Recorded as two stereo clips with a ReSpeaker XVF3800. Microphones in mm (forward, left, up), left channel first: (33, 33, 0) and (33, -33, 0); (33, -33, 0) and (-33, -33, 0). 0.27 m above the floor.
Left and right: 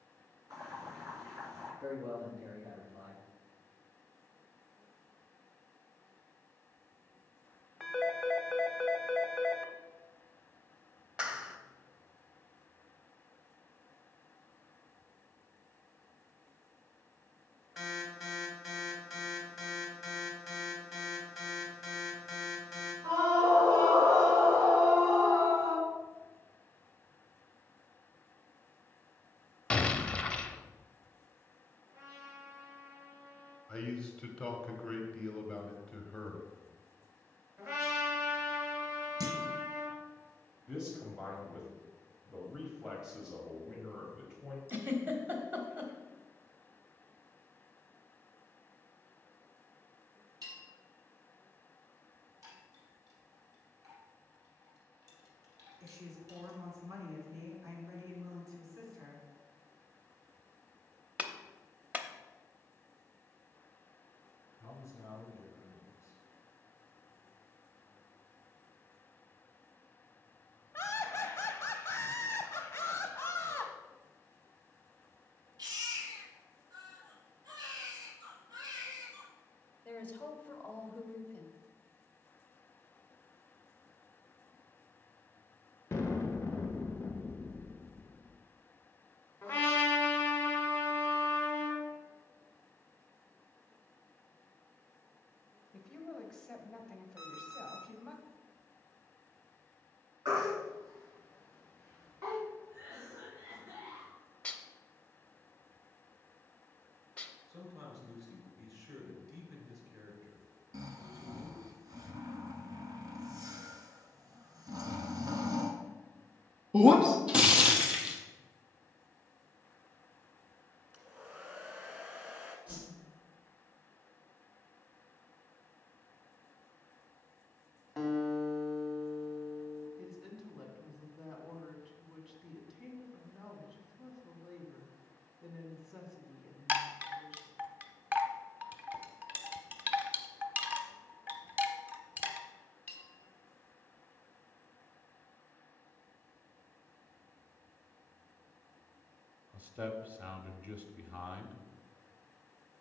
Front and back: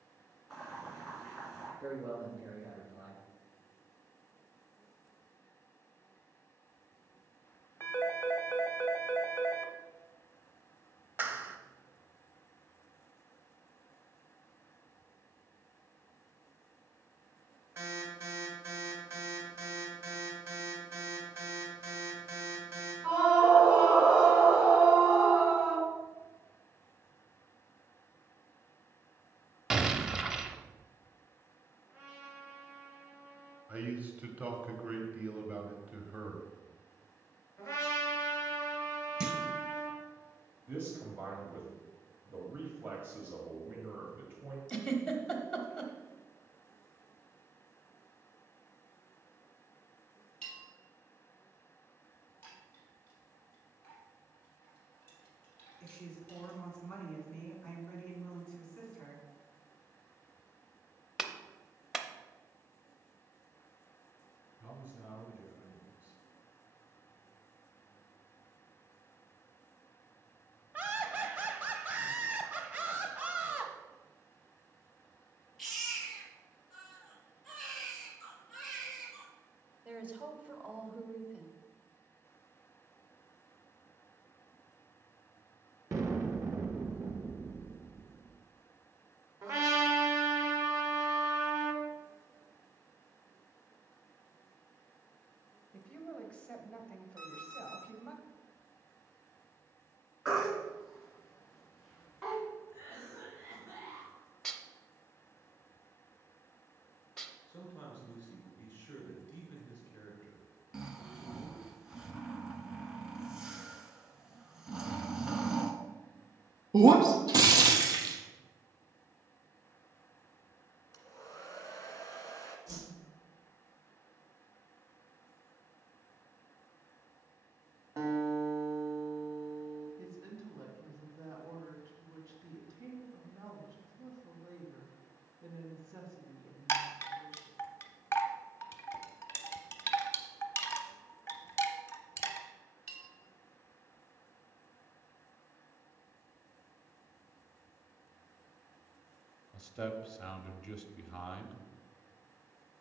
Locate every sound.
0.5 s boiling: 85° right, 3.5 m
1.8 s a man speaking: 125° right, 4 m
7.8 s a phone ringing: 10° left, 0.7 m
11.2 s a clap: 155° right, 0.8 m
17.8 s an alarm: 175° right, 2 m
23.0 s a scream: 110° right, 3.5 m
29.7 s an explosion: 120° left, 0.5 m
31.8 s a trumpet: 105° right, 4 m
33.7 s a man speaking: 150° left, 1.1 m
37.6 s a trumpet: 45° right, 2 m
39.2 s a clunk: 105° right, 1.1 m
40.7 s a man speaking: 165° right, 1.6 m
44.7 s a giggle: 70° right, 1.3 m
50.4 s a bell: 80° right, 4 m
52.4 s a chime: 60° right, 3.5 m
55.8 s a woman speaking: 75° right, 3 m
61.2 s a clap: 110° right, 0.7 m
64.6 s a man speaking: 120° left, 2 m
70.7 s laughter: 125° left, 1.4 m
75.6 s a baby crying: 90° right, 2.5 m
79.8 s a woman speaking: 135° left, 1.1 m
85.9 s an explosion: 140° left, 1.4 m
89.4 s a trumpet: 150° left, 2.0 m
95.7 s a woman speaking: 30° left, 1.0 m
97.2 s an alarm clock: 160° right, 2 m
100.2 s a baby crying: 95° right, 2.5 m
102.7 s a cough: 140° right, 3.5 m
104.4 s dishes clattering: 70° left, 0.6 m
107.5 s a man speaking: 60° right, 3.5 m
110.7 s snoring: 100° right, 1.0 m
116.7 s breaking glass: 165° right, 1.1 m
120.9 s a hair dryer: 25° right, 1.6 m
122.7 s a whoosh: 155° right, 3.5 m
128.0 s a guitar: straight behind, 1.8 m
130.0 s a woman speaking: 170° right, 1.8 m
136.7 s a chime: 40° right, 0.7 m
142.9 s a bell: 145° left, 2 m
149.5 s a man speaking: 70° right, 1.0 m